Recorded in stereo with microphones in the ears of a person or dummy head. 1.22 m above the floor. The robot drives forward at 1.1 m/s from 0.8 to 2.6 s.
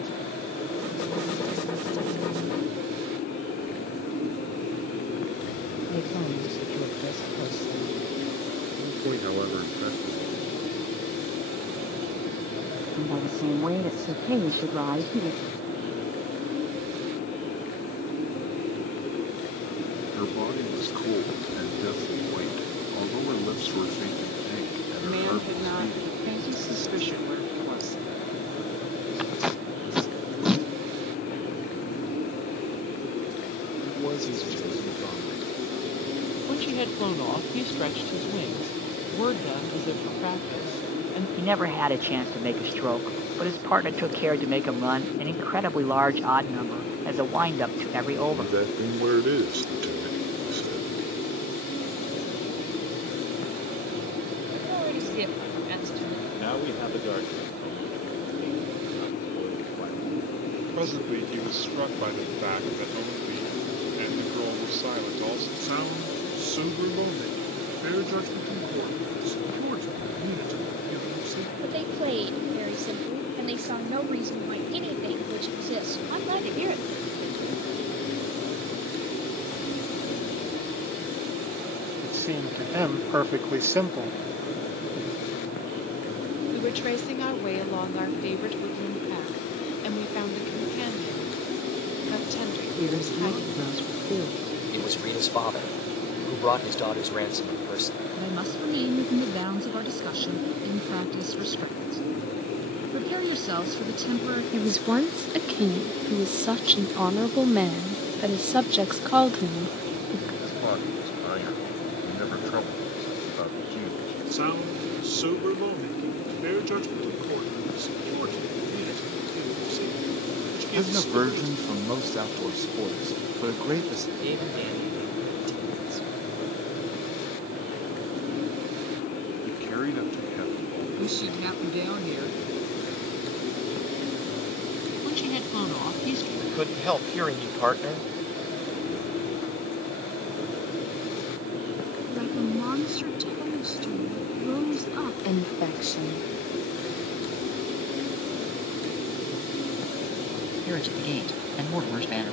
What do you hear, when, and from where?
5.9 s a woman speaking: 55° left (ahead or behind)
8.8 s a man speaking: 45° right (ahead or behind)
13.0 s a woman speaking: 15° right (ahead or behind)
20.2 s a man speaking: 85° left
25.0 s a woman speaking: 75° right (ahead or behind)
29.2 s tape being pulled: 5° right (ahead or behind)
33.8 s a man speaking: 25° left (ahead or behind)
36.5 s a woman speaking: 35° left (ahead or behind)
41.4 s a man speaking: 15° right (ahead or behind)
48.2 s a man speaking: 65° right (ahead or behind)
54.5 s a woman speaking: 55° right (ahead or behind)
56.4 s a man speaking: 45° left (ahead or behind)
60.7 s a man speaking: 40° right (ahead or behind)
65.6 s a man speaking: 65° right (ahead or behind)
71.6 s a woman speaking: 35° right (ahead or behind)
76.1 s a woman speaking: 45° right (ahead or behind)
82.0 s a man speaking: 15° right (ahead or behind)
86.5 s a woman speaking: 45° left (ahead or behind)
92.8 s a woman speaking: 5° right (ahead or behind)
94.7 s a man speaking: 25° left (ahead or behind)
98.2 s a woman speaking: 25° right (ahead or behind)
104.5 s a woman speaking: 5° right (ahead or behind)
110.4 s a man speaking: 80° left
114.3 s a man speaking: 65° right (ahead or behind)
120.8 s a man speaking: 15° right (ahead or behind)
124.2 s a man speaking: 65° right (ahead or behind)
129.4 s a man speaking: 60° left (ahead or behind)
131.0 s a woman speaking: 65° right (ahead or behind)
135.0 s a woman speaking: 45° left (ahead or behind)
136.4 s a man speaking: centre (ahead or behind)
142.1 s a woman speaking: 5° right (ahead or behind)
145.2 s a woman speaking: 70° left (ahead or behind)
150.7 s a man speaking: 10° left (ahead or behind)